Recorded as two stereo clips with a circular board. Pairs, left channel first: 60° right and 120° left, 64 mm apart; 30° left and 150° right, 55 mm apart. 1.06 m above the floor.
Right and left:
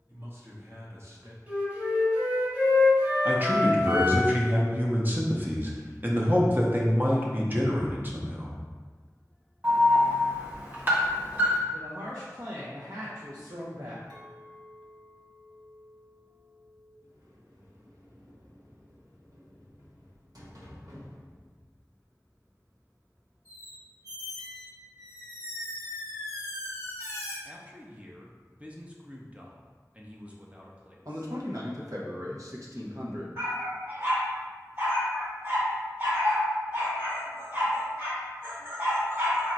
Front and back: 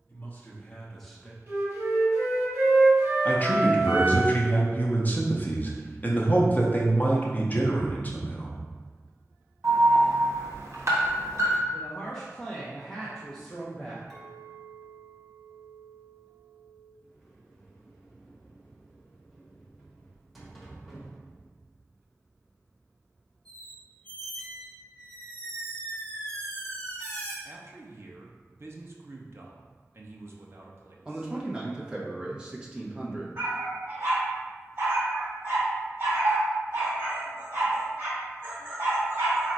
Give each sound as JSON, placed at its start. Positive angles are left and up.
{"t": 0.1, "sound": "a man speaking", "azimuth_deg": 75, "distance_m": 1.1}
{"t": 1.5, "sound": "a flute", "azimuth_deg": 180, "distance_m": 1.4}
{"t": 3.2, "sound": "a man speaking", "azimuth_deg": 75, "distance_m": 0.7}
{"t": 9.6, "sound": "an alarm", "azimuth_deg": 175, "distance_m": 0.9}
{"t": 11.7, "sound": "a woman speaking", "azimuth_deg": 110, "distance_m": 0.6}
{"t": 14.1, "sound": "a clink", "azimuth_deg": 115, "distance_m": 1.2}
{"t": 17.0, "sound": "a sliding door", "azimuth_deg": 120, "distance_m": 1.0}
{"t": 23.4, "sound": "a squeak", "azimuth_deg": 100, "distance_m": 2.0}
{"t": 27.4, "sound": "a man speaking", "azimuth_deg": -175, "distance_m": 0.7}
{"t": 31.1, "sound": "a man speaking", "azimuth_deg": 135, "distance_m": 0.9}
{"t": 33.4, "sound": "a dog barking", "azimuth_deg": 165, "distance_m": 1.8}